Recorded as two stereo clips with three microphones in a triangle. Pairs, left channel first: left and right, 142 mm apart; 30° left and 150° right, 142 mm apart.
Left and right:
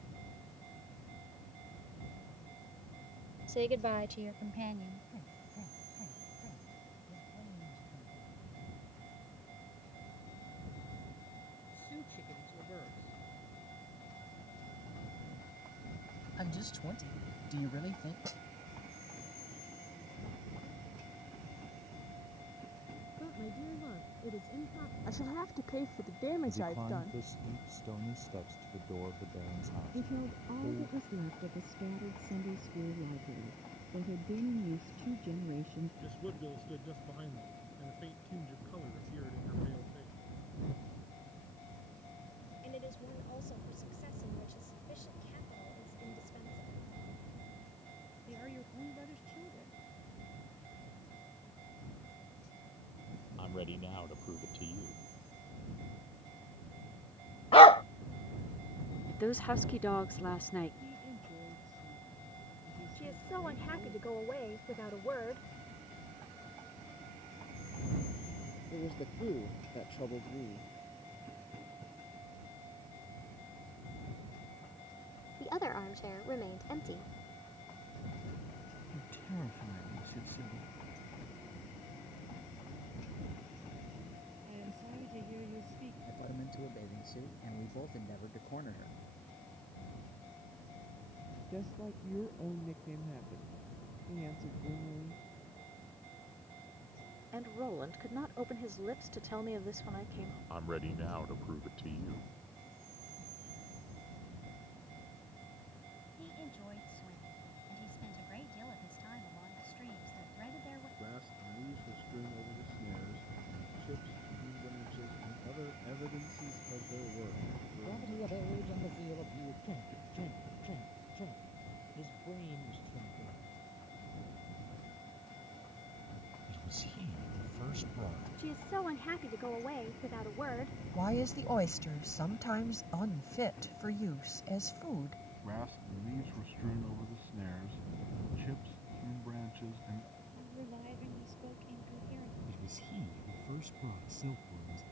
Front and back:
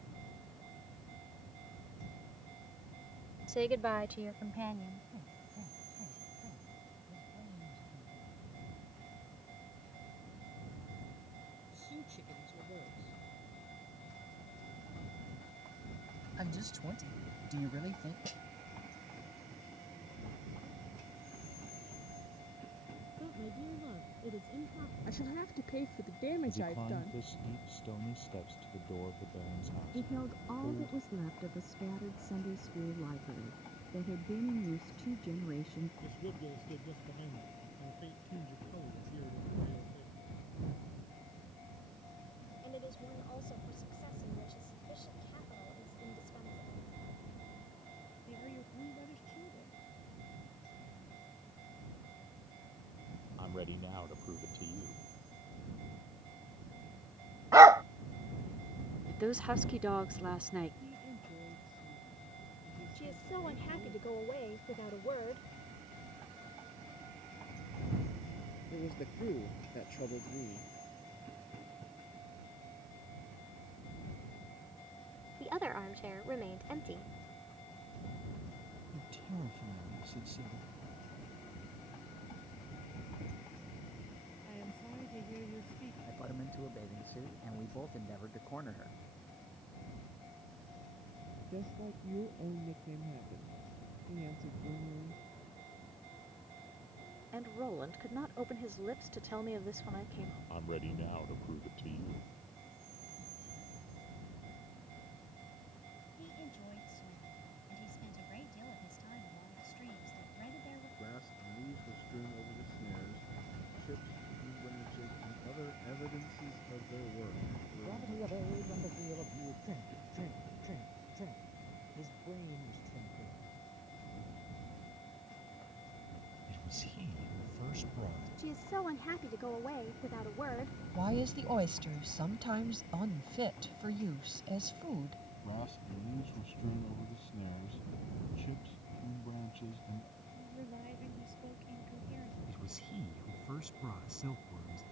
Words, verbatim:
Say goodbye to your companion. Sue chickens or birds? I'm just twenty. Do you really think? But my dear love, it is impossible. I shall have to pay for the damage I've done. As he climbed the steep, stony steps to the door of the Baron's house, he held all that was left of the scattered Sunday school library that had been in use two generations. Miss Woodville stood just behind them, and a faint tinge of color appeared in her pale face. And it is one also for success in which a sufficient capital is indispensable. They are your own brother's children. I'm ready now to prove it to you. Those husky dogs last night. She is so unhappy to go away without a word. It was the crew that troubled me. The other armchair remained empty. You terrify me, Cecily. I am sorry to hear you speak. I put him into a bathing suit, and we both endeavored to corner her. Just like your own nickname happened, he answered gloomily. And Roland could not open his lips to tell me of this when I came home. I'm ready now to prove it to you. He enjoyed swimming, and he spent a great deal of his time along the streams that threaded their way. Grass and leaves were strewn over the snares, chips, bean branches, and other evidences of their work. Gravity of age and the zeal of youth. Drink, drink, drink, drink. His brain was tranquil. It was he who first brought. She is so unhappy to go away without a word. Why is the oyster sometimes unfit for use as food? Grass and leaves were strewn over the snares, chips, bean branches, and... Reviving, he spoke incoherently. It was he who first brought silkworms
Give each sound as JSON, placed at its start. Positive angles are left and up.
{"t": 3.5, "sound": "a woman speaking", "azimuth_deg": -65}
{"t": 5.1, "sound": "a man speaking", "azimuth_deg": 155}
{"t": 11.7, "sound": "a man speaking", "azimuth_deg": 165}
{"t": 16.4, "sound": "a man speaking", "azimuth_deg": 150}
{"t": 18.2, "sound": "a snare drum", "azimuth_deg": -155}
{"t": 23.2, "sound": "a woman speaking", "azimuth_deg": 155}
{"t": 25.1, "sound": "a woman speaking", "azimuth_deg": 20}
{"t": 26.5, "sound": "a man speaking", "azimuth_deg": -20}
{"t": 29.9, "sound": "a woman speaking", "azimuth_deg": -60}
{"t": 36.0, "sound": "a man speaking", "azimuth_deg": 5}
{"t": 42.6, "sound": "a woman speaking", "azimuth_deg": 80}
{"t": 48.3, "sound": "a woman speaking", "azimuth_deg": -5}
{"t": 53.4, "sound": "a man speaking", "azimuth_deg": 145}
{"t": 57.5, "sound": "a dog barking", "azimuth_deg": 145}
{"t": 59.1, "sound": "a woman speaking", "azimuth_deg": 145}
{"t": 60.8, "sound": "a woman speaking", "azimuth_deg": -125}
{"t": 63.0, "sound": "a woman speaking", "azimuth_deg": 15}
{"t": 68.7, "sound": "a man speaking", "azimuth_deg": 35}
{"t": 75.4, "sound": "a woman speaking", "azimuth_deg": 140}
{"t": 78.9, "sound": "a man speaking", "azimuth_deg": 165}
{"t": 84.5, "sound": "a woman speaking", "azimuth_deg": -50}
{"t": 86.0, "sound": "a man speaking", "azimuth_deg": 110}
{"t": 91.5, "sound": "a woman speaking", "azimuth_deg": 180}
{"t": 97.3, "sound": "a woman speaking", "azimuth_deg": -115}
{"t": 100.5, "sound": "a man speaking", "azimuth_deg": -5}
{"t": 106.2, "sound": "a woman speaking", "azimuth_deg": 10}
{"t": 111.0, "sound": "a man speaking", "azimuth_deg": -35}
{"t": 117.7, "sound": "a man speaking", "azimuth_deg": 140}
{"t": 119.6, "sound": "a man speaking", "azimuth_deg": 145}
{"t": 126.5, "sound": "a man speaking", "azimuth_deg": -135}
{"t": 128.4, "sound": "a woman speaking", "azimuth_deg": 40}
{"t": 130.9, "sound": "a woman speaking", "azimuth_deg": 155}
{"t": 135.4, "sound": "a man speaking", "azimuth_deg": -15}
{"t": 140.2, "sound": "a woman speaking", "azimuth_deg": -130}
{"t": 142.5, "sound": "a man speaking", "azimuth_deg": -65}